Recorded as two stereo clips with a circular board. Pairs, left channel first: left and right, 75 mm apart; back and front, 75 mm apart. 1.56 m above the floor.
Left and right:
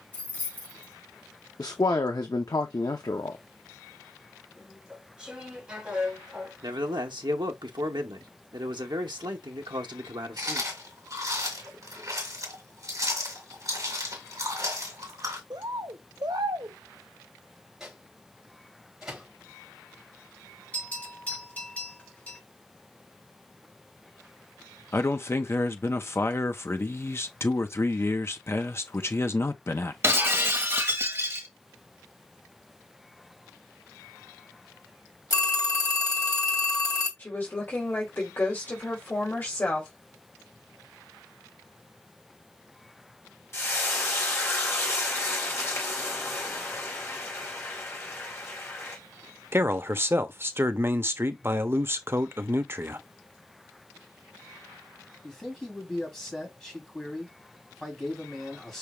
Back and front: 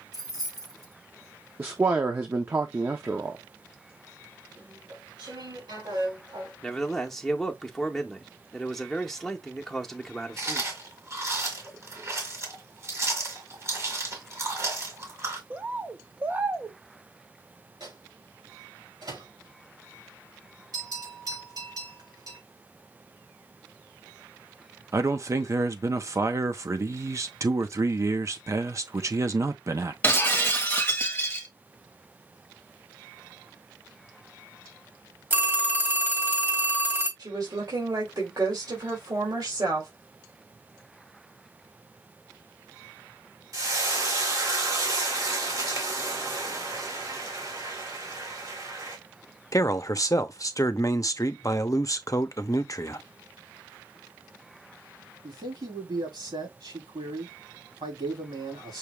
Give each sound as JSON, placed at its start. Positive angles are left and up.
{"t": 0.1, "sound": "keys jangling", "azimuth_deg": 20, "distance_m": 3.5}
{"t": 1.6, "sound": "a man speaking", "azimuth_deg": 60, "distance_m": 0.7}
{"t": 4.5, "sound": "chewing", "azimuth_deg": -10, "distance_m": 3.0}
{"t": 6.6, "sound": "a man speaking", "azimuth_deg": -95, "distance_m": 1.0}
{"t": 10.4, "sound": "chewing", "azimuth_deg": -50, "distance_m": 1.7}
{"t": 15.5, "sound": "a bird", "azimuth_deg": -65, "distance_m": 0.7}
{"t": 17.8, "sound": "a microwave", "azimuth_deg": -5, "distance_m": 3.5}
{"t": 20.7, "sound": "a bell", "azimuth_deg": 20, "distance_m": 3.5}
{"t": 24.9, "sound": "a man speaking", "azimuth_deg": 40, "distance_m": 0.7}
{"t": 30.0, "sound": "breaking glass", "azimuth_deg": -130, "distance_m": 1.1}
{"t": 35.3, "sound": "a phone ringing", "azimuth_deg": 55, "distance_m": 1.6}
{"t": 37.2, "sound": "a woman speaking", "azimuth_deg": 25, "distance_m": 2.5}
{"t": 43.5, "sound": "frying", "azimuth_deg": 35, "distance_m": 2.0}
{"t": 49.5, "sound": "a man speaking", "azimuth_deg": -145, "distance_m": 0.6}
{"t": 55.2, "sound": "a man speaking", "azimuth_deg": 5, "distance_m": 3.5}